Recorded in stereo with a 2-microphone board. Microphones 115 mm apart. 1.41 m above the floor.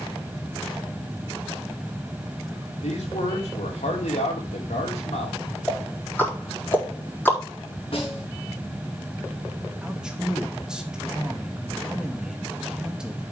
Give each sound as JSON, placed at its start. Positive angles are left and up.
{"t": 2.8, "sound": "a man speaking", "side_deg": 80, "distance_m": 3.0}
{"t": 5.7, "sound": "ticking", "side_deg": 15, "distance_m": 4.0}
{"t": 7.9, "sound": "a snare drum", "side_deg": 55, "distance_m": 4.5}
{"t": 9.8, "sound": "a man speaking", "side_deg": -5, "distance_m": 2.0}